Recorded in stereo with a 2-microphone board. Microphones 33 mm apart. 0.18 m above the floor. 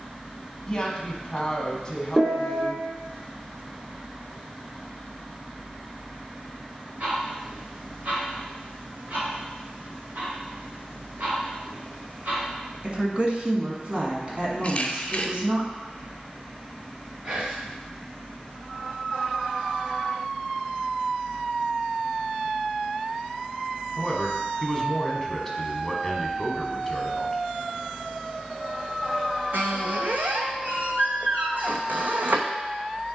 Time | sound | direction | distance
0.7 | a woman speaking | 25° left (ahead or behind) | 1.1 m
2.2 | a piano | 20° right (ahead or behind) | 2 m
7.0 | ticking | 55° right (ahead or behind) | 2.5 m
12.8 | a woman speaking | 35° right (ahead or behind) | 1.6 m
14.6 | a camera shutter | 40° left (ahead or behind) | 1.0 m
17.2 | whispering | 25° right (ahead or behind) | 1.9 m
24.0 | a man speaking | 5° left (ahead or behind) | 1.1 m
29.5 | a squeak | 65° right (ahead or behind) | 0.8 m